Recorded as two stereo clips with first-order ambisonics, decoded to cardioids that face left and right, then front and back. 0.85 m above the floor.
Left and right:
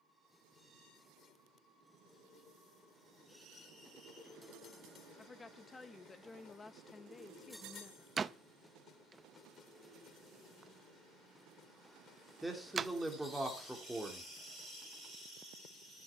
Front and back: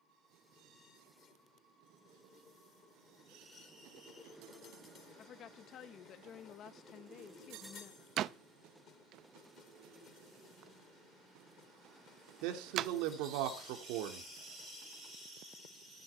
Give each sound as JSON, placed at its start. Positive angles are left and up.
{"t": 5.2, "sound": "a woman speaking", "azimuth_deg": 20, "distance_m": 1.0}
{"t": 8.2, "sound": "a door slam", "azimuth_deg": -155, "distance_m": 0.5}
{"t": 12.4, "sound": "a man speaking", "azimuth_deg": -175, "distance_m": 2.5}